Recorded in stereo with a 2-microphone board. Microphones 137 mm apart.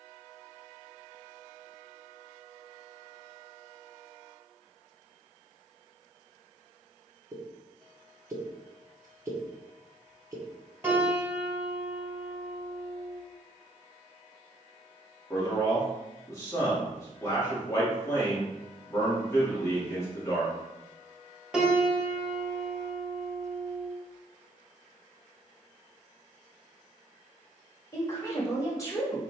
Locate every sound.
7.3 s a pop: 25° right (ahead or behind), 1.1 m
10.8 s a piano: 10° right (ahead or behind), 1.7 m
15.3 s a man speaking: 25° left (ahead or behind), 1.6 m
21.5 s a piano: 5° right (ahead or behind), 1.0 m
27.9 s a woman speaking: 25° left (ahead or behind), 1.4 m